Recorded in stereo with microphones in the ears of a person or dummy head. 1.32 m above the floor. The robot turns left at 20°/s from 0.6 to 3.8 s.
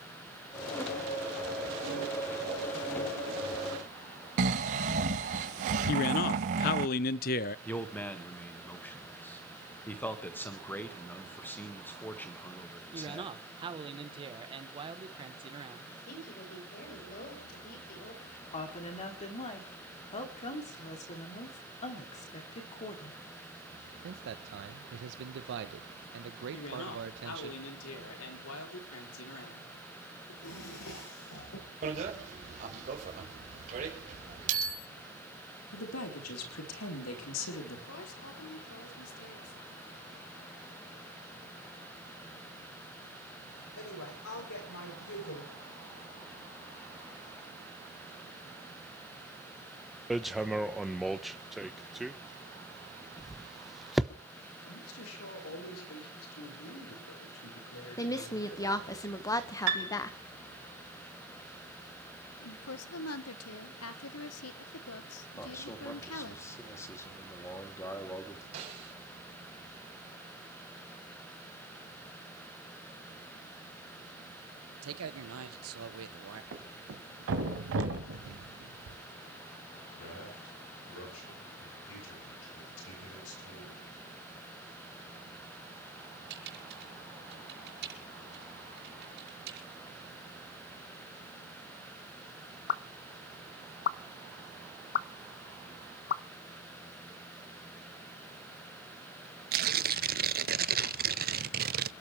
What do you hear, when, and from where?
4.4 s snoring: 40° right (ahead or behind), 0.7 m
5.9 s a man speaking: 45° left (ahead or behind), 0.6 m
7.7 s a man speaking: 15° left (ahead or behind), 1.8 m
12.9 s a man speaking: 20° right (ahead or behind), 1.6 m
15.9 s a woman speaking: 50° left (ahead or behind), 7 m
18.5 s a woman speaking: 35° left (ahead or behind), 3 m
24.0 s a man speaking: 65° right (ahead or behind), 0.9 m
26.5 s a man speaking: 80° left, 3.5 m
30.3 s a drawer: 65° left (ahead or behind), 7 m
31.8 s a bicycle bell: 40° right (ahead or behind), 5 m
35.7 s a woman speaking: 85° left, 4 m
37.9 s a woman speaking: 75° left (ahead or behind), 3.5 m
43.8 s a woman speaking: 75° left (ahead or behind), 7.5 m
50.1 s hammering: centre (ahead or behind), 1.0 m
54.6 s a man speaking: 85° left, 4.5 m
58.0 s a woman speaking: 20° left (ahead or behind), 1.5 m
59.7 s a piano: 70° right (ahead or behind), 4 m
62.4 s a woman speaking: 75° left (ahead or behind), 1.3 m
65.4 s a man speaking: 15° left (ahead or behind), 2.5 m
68.5 s a snare drum: 35° right (ahead or behind), 8 m
74.8 s a man speaking: 70° right (ahead or behind), 1.5 m
76.5 s a thud: 65° right (ahead or behind), 2.5 m
80.0 s a man speaking: 75° left (ahead or behind), 9.5 m
86.3 s typing on a keyboard: 55° right (ahead or behind), 6.5 m
92.7 s a pop: 55° left (ahead or behind), 0.7 m
99.5 s tearing paper: 45° right (ahead or behind), 0.5 m